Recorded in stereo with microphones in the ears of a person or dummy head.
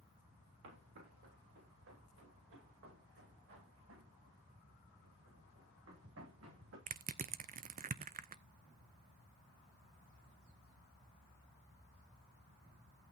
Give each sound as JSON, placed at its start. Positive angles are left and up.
{"t": 0.6, "sound": "footsteps", "side_deg": -60, "distance_m": 8.5}
{"t": 6.9, "sound": "crushing", "side_deg": -35, "distance_m": 0.6}